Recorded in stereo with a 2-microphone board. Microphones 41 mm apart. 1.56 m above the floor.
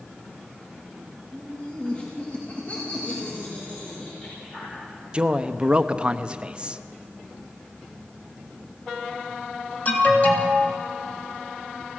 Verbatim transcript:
Joy broke upon his face.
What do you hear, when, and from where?
1.3 s laughter: 25° left (ahead or behind), 2.5 m; by 5.3 s 30° left (ahead or behind), 8 m
5.1 s a man speaking: 25° right (ahead or behind), 0.8 m
9.8 s an alarm: 35° left (ahead or behind), 3.5 m